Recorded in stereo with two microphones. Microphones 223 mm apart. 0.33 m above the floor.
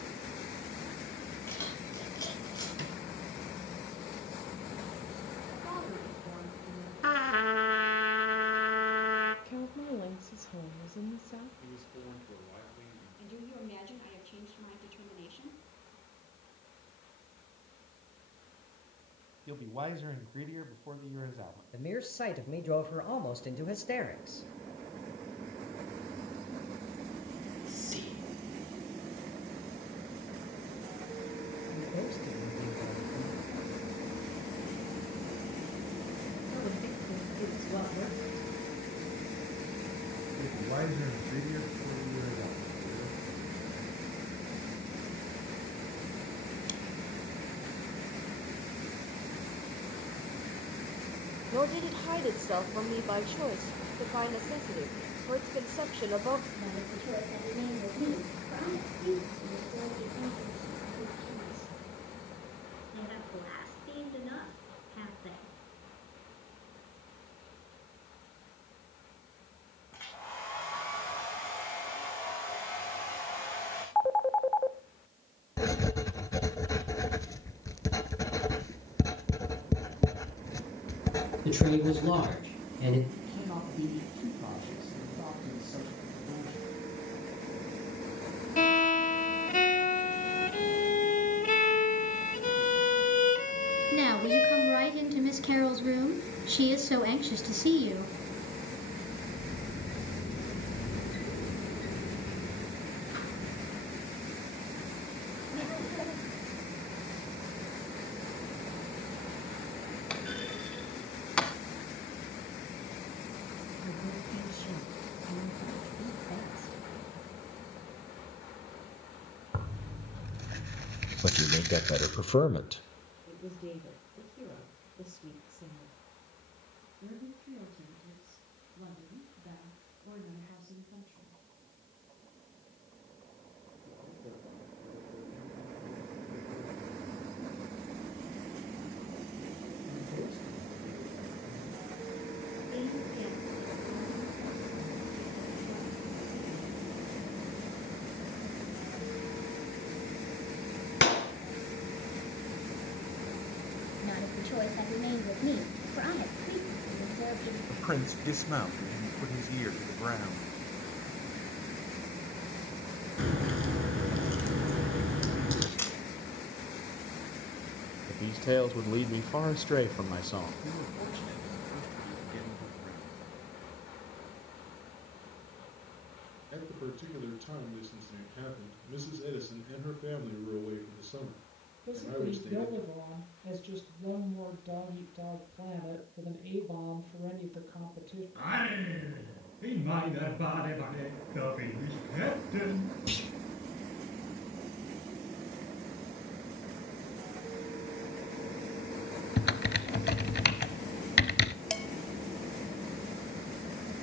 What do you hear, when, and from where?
1.5 s keys jangling: 10° left (ahead or behind), 6 m; by 2.7 s 20° left (ahead or behind), 5.5 m
2.8 s a snare drum: 60° right (ahead or behind), 1.6 m
5.5 s a woman speaking: 5° right (ahead or behind), 3 m
7.0 s a trumpet: 85° left, 1.1 m
9.4 s a woman speaking: 45° left (ahead or behind), 1.2 m
11.6 s a man speaking: 45° left (ahead or behind), 6.5 m
13.2 s a woman speaking: 30° left (ahead or behind), 4.5 m
19.5 s a man speaking: 25° right (ahead or behind), 1.7 m
21.7 s a man speaking: 45° left (ahead or behind), 1.2 m
27.7 s whispering: 35° right (ahead or behind), 5.5 m
31.7 s a man speaking: 45° left (ahead or behind), 1.8 m
36.5 s a woman speaking: 45° left (ahead or behind), 6.5 m
40.4 s a man speaking: 60° right (ahead or behind), 1.8 m
46.7 s chewing: 40° left (ahead or behind), 0.8 m
51.5 s a woman speaking: 25° right (ahead or behind), 1.1 m
56.6 s a woman speaking: 50° right (ahead or behind), 7.5 m
62.9 s a woman speaking: 75° left (ahead or behind), 5 m
69.9 s a hair dryer: 10° left (ahead or behind), 5.5 m
74.0 s a phone ringing: 10° left (ahead or behind), 0.9 m
75.6 s writing: 15° left (ahead or behind), 0.8 m
81.5 s a man speaking: 70° right (ahead or behind), 9.5 m
83.1 s a man speaking: 20° right (ahead or behind), 3 m
88.6 s a violin: 40° left (ahead or behind), 0.6 m
93.9 s a woman speaking: 65° right (ahead or behind), 2 m
99.0 s a sliding door: 65° left (ahead or behind), 4 m
105.5 s laughter: 5° left (ahead or behind), 1.9 m
110.1 s a clunk: 5° left (ahead or behind), 1.5 m
113.8 s a woman speaking: 50° left (ahead or behind), 2.5 m
119.5 s tearing paper: 55° right (ahead or behind), 1.8 m
121.2 s a man speaking: 30° left (ahead or behind), 1.1 m
123.3 s a woman speaking: 5° right (ahead or behind), 7.5 m
127.0 s a woman speaking: 55° right (ahead or behind), 3.5 m
133.8 s a man speaking: 35° right (ahead or behind), 5.5 m
139.9 s a man speaking: 45° right (ahead or behind), 7.5 m
142.7 s a woman speaking: 80° right, 9 m
151.0 s a clap: 60° left (ahead or behind), 2.5 m
154.0 s a woman speaking: 55° left (ahead or behind), 1.7 m
157.7 s a man speaking: 15° left (ahead or behind), 1.4 m
163.2 s a crack: 75° right (ahead or behind), 2.5 m
165.8 s a camera shutter: 10° left (ahead or behind), 1.9 m
168.1 s a man speaking: 20° left (ahead or behind), 0.9 m
170.6 s a man speaking: 60° left (ahead or behind), 1.9 m
176.5 s a man speaking: 30° right (ahead or behind), 5 m
181.9 s a woman speaking: 50° right (ahead or behind), 9.5 m
188.3 s singing: 60° right (ahead or behind), 4 m
193.1 s a clunk: 30° right (ahead or behind), 3.5 m
199.4 s typing on a keyboard: 55° left (ahead or behind), 0.8 m
201.7 s dishes clattering: 5° left (ahead or behind), 1.5 m